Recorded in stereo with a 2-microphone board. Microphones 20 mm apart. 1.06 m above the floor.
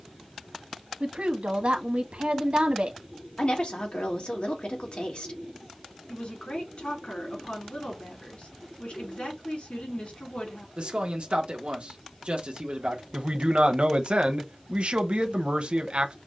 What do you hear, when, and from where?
1.0 s a woman speaking: 75° right (ahead or behind), 0.9 m
3.4 s a woman speaking: 65° left (ahead or behind), 1.4 m
6.1 s a woman speaking: 75° left (ahead or behind), 3 m
10.8 s a man speaking: 60° right (ahead or behind), 0.8 m
13.1 s a man speaking: 60° right (ahead or behind), 0.7 m